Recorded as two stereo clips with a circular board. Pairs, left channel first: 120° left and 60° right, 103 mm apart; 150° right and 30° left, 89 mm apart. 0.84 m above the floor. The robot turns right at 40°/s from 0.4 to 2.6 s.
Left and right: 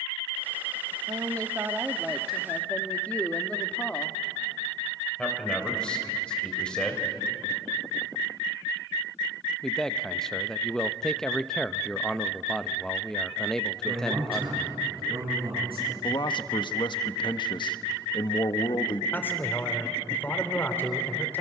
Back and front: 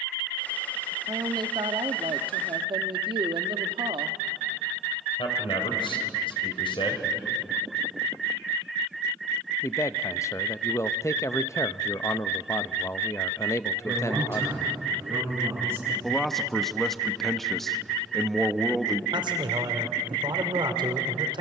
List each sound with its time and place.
1.1 s a woman speaking: 15° right, 1.2 m; by 4.2 s 45° left, 1.2 m
5.2 s a man speaking: 160° right, 4 m
9.6 s a man speaking: 160° right, 0.6 m
13.8 s a man speaking: 30° right, 8 m
16.0 s a man speaking: 125° left, 1.2 m
19.1 s a man speaking: 50° left, 3 m